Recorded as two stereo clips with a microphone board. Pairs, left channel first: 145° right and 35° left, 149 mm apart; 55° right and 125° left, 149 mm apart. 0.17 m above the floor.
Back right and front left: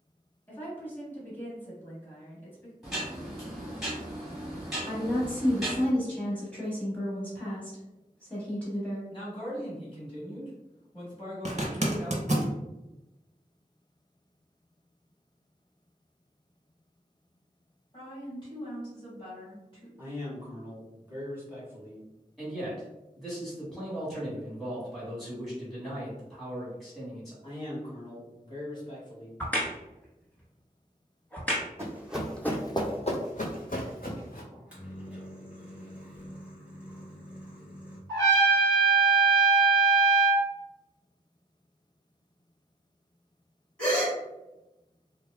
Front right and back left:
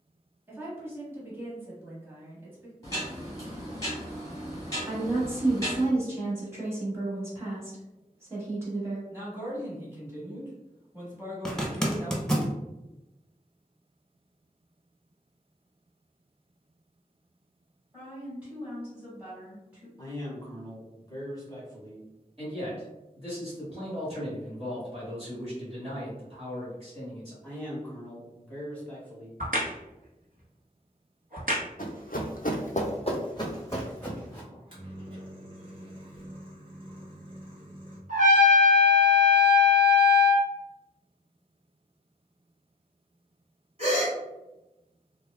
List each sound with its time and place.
0.5 s a woman speaking: 165° left, 1.0 m
2.8 s ticking: 50° right, 1.5 m
4.9 s a woman speaking: 155° left, 1.3 m
9.1 s a man speaking: 170° right, 1.6 m
11.4 s a zipper: 30° left, 0.7 m
17.9 s a woman speaking: 160° right, 1.9 m
20.0 s a man speaking: 20° right, 1.1 m
22.4 s a man speaking: 125° left, 1.6 m
27.4 s a man speaking: 125° right, 1.1 m
29.4 s a crack: 135° left, 0.8 m
31.8 s running footsteps: 35° right, 0.7 m; by 34.4 s 140° right, 1.1 m
34.5 s a microwave: 110° left, 0.9 m
38.1 s a trumpet: 145° left, 1.2 m
43.8 s a gasp: 135° left, 1.8 m